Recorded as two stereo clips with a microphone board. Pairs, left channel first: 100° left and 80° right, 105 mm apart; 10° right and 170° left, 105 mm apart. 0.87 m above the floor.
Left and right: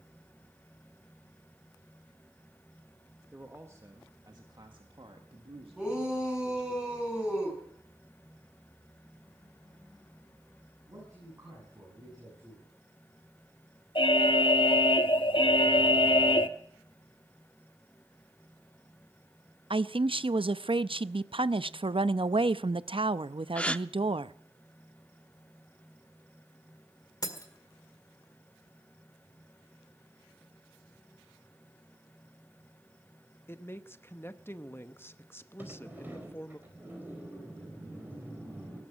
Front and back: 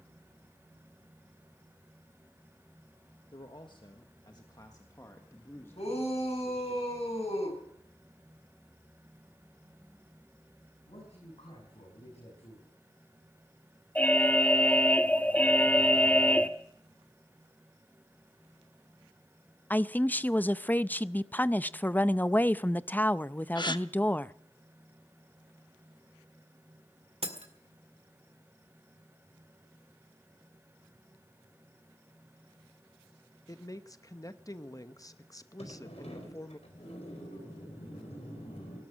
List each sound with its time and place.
3.3 s a man speaking: 15° right, 1.4 m; by 6.8 s 85° right, 2.5 m
5.8 s a shout: straight ahead, 8 m
10.9 s a man speaking: 25° right, 7.5 m
13.9 s an alarm: 65° left, 0.9 m
19.7 s a man speaking: 85° right, 0.5 m
23.6 s a gasp: 20° left, 0.6 m
27.2 s breaking glass: 155° left, 1.7 m
33.5 s a man speaking: 35° left, 0.8 m
35.6 s a sliding door: 5° right, 4.5 m